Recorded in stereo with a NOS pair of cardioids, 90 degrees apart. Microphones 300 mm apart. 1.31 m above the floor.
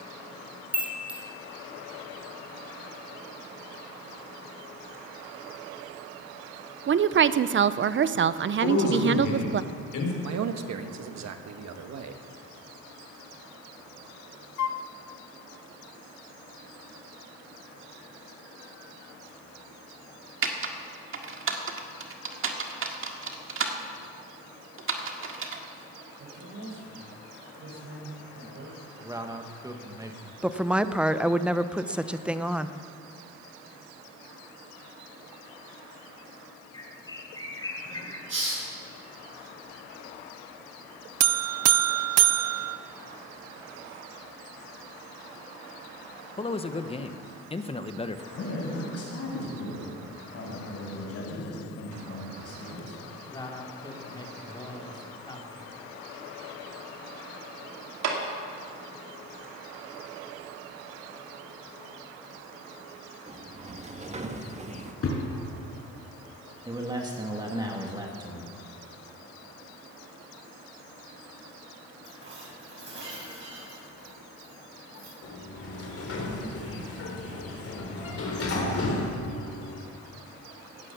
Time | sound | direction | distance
0.7 | a chime | 5° right | 3 m
6.9 | a woman speaking | 40° right | 0.7 m
8.6 | a man speaking | 70° left | 4.5 m
10.2 | a man speaking | 60° right | 1.4 m
14.6 | a flute | 65° left | 0.7 m
20.4 | typing on a keyboard | 45° right | 1.8 m
26.2 | a man speaking | 55° right | 4.5 m
29.0 | a man speaking | 10° right | 1.8 m
30.4 | a woman speaking | 5° right | 0.7 m
36.7 | a bird | 15° left | 3 m
38.3 | a hiss | 40° right | 7 m
41.2 | a buzzer | 55° right | 0.6 m
46.4 | a man speaking | 20° left | 1.1 m
48.4 | a man speaking | 55° left | 7 m
53.3 | a man speaking | 15° left | 3 m
58.0 | a clap | 65° right | 2.5 m
63.3 | a sliding door | 20° right | 1.4 m
65.0 | a thud | 50° left | 5 m
66.7 | a man speaking | 15° right | 2.0 m
72.0 | dishes clattering | 40° right | 7 m
75.2 | a sliding door | 50° left | 3.5 m